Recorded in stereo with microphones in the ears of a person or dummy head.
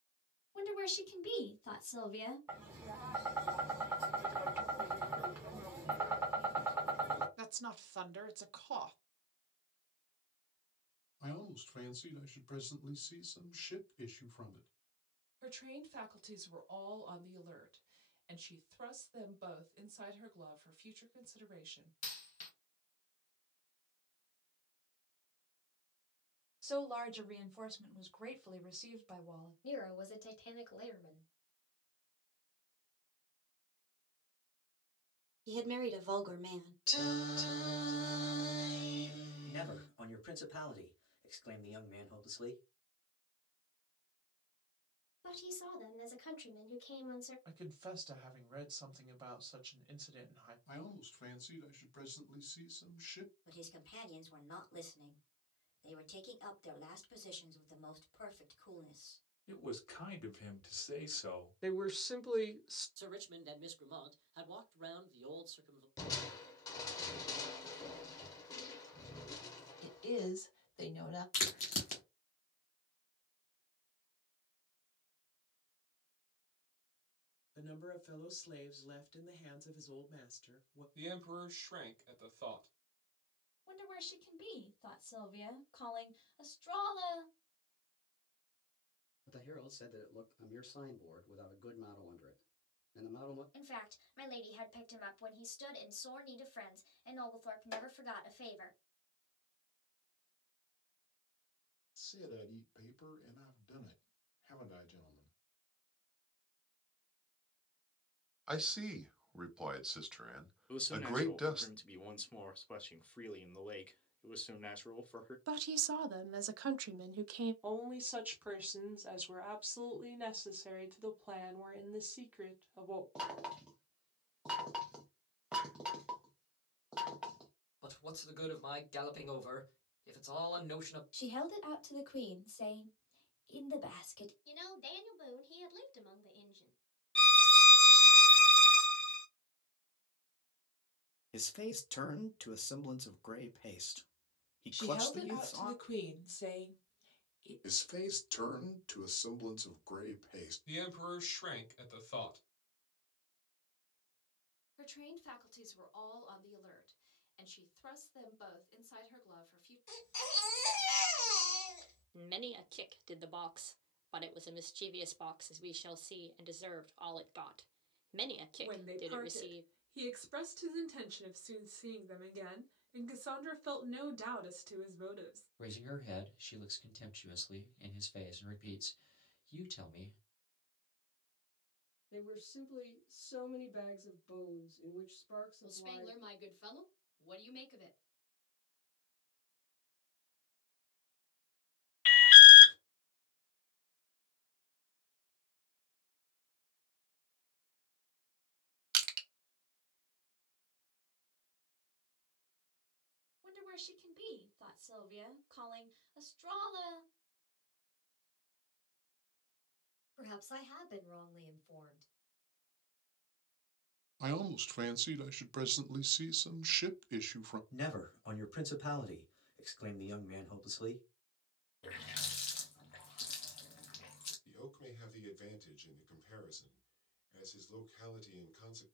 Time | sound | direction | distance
0.6 | a woman speaking | 70° left (ahead or behind) | 2 m
2.5 | tapping | 15° right (ahead or behind) | 0.8 m
7.4 | a woman speaking | 65° right (ahead or behind) | 0.7 m
11.2 | a man speaking | 80° left | 2.0 m
15.4 | a woman speaking | 50° right (ahead or behind) | 1.3 m
22.0 | a dropped coin | 45° left (ahead or behind) | 1.8 m
26.6 | a woman speaking | 5° right (ahead or behind) | 0.9 m
29.6 | a woman speaking | 85° left | 1.5 m
35.5 | a woman speaking | 40° right (ahead or behind) | 0.7 m
36.9 | singing | 60° left (ahead or behind) | 2 m
39.5 | a man speaking | 75° left (ahead or behind) | 1.4 m
45.2 | a woman speaking | 70° left (ahead or behind) | 1.7 m
47.5 | a woman speaking | 20° right (ahead or behind) | 1.0 m
50.7 | a man speaking | 65° left (ahead or behind) | 1.6 m
53.5 | a woman speaking | 70° left (ahead or behind) | 1.8 m
59.5 | a man speaking | 80° left | 1.6 m
61.6 | a woman speaking | 5° left (ahead or behind) | 0.7 m
63.0 | a man speaking | 75° right (ahead or behind) | 0.9 m
66.0 | crushing | 20° left (ahead or behind) | 0.7 m
69.8 | a woman speaking | 65° left (ahead or behind) | 2 m
71.3 | a crack | 40° left (ahead or behind) | 0.8 m
77.5 | a woman speaking | 80° left | 2 m
81.0 | a man speaking | 45° right (ahead or behind) | 1.2 m
83.7 | a woman speaking | 50° left (ahead or behind) | 1.1 m
89.3 | a man speaking | 55° left (ahead or behind) | 0.9 m
93.5 | a woman speaking | 85° left | 1.5 m
97.7 | chopping | 85° left | 1.5 m
102.0 | a man speaking | 75° left (ahead or behind) | 1.5 m
108.5 | a man speaking | centre (ahead or behind) | 0.8 m
110.7 | a man speaking | 10° left (ahead or behind) | 0.5 m
115.5 | a woman speaking | 85° right | 0.5 m
117.6 | a woman speaking | 10° right (ahead or behind) | 0.7 m
123.2 | knocking | centre (ahead or behind) | 0.5 m
127.8 | a man speaking | 60° left (ahead or behind) | 1.5 m
131.1 | a woman speaking | 80° left | 1.9 m
134.4 | a woman speaking | 65° left (ahead or behind) | 1.6 m
137.2 | a violin | 10° left (ahead or behind) | 0.7 m
141.3 | a man speaking | 35° left (ahead or behind) | 0.6 m
144.7 | a woman speaking | 65° left (ahead or behind) | 1.5 m
147.6 | a man speaking | 80° left | 1.4 m
150.7 | a man speaking | 75° left (ahead or behind) | 2.0 m
154.8 | a woman speaking | 80° left | 1.6 m
159.9 | a baby crying | 45° left (ahead or behind) | 1.9 m
162.1 | a woman speaking | 30° right (ahead or behind) | 0.7 m
168.6 | a woman speaking | 50° right (ahead or behind) | 1.0 m
175.6 | a man speaking | 45° left (ahead or behind) | 1.1 m
182.1 | a woman speaking | 80° left | 1.1 m
185.6 | a woman speaking | 85° left | 1.7 m
192.1 | an alarm | 40° left (ahead or behind) | 0.7 m
198.9 | crushing | 50° right (ahead or behind) | 0.7 m
203.4 | a woman speaking | 55° right (ahead or behind) | 1.0 m
210.2 | a woman speaking | 75° left (ahead or behind) | 2.0 m
214.2 | a man speaking | 55° right (ahead or behind) | 0.5 m
217.7 | a man speaking | 80° left | 1.9 m
221.8 | a running tap | 30° left (ahead or behind) | 0.5 m
224.4 | a man speaking | 70° left (ahead or behind) | 1.8 m